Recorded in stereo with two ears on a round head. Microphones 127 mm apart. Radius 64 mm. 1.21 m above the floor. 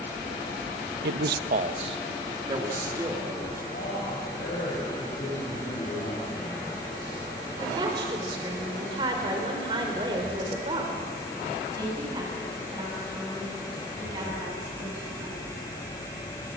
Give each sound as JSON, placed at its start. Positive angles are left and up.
{"t": 1.0, "sound": "a man speaking", "side_deg": -75, "distance_m": 0.8}
{"t": 3.7, "sound": "a man speaking", "side_deg": 55, "distance_m": 7.0}
{"t": 7.6, "sound": "a woman speaking", "side_deg": -30, "distance_m": 4.5}
{"t": 11.8, "sound": "a woman speaking", "side_deg": -25, "distance_m": 8.5}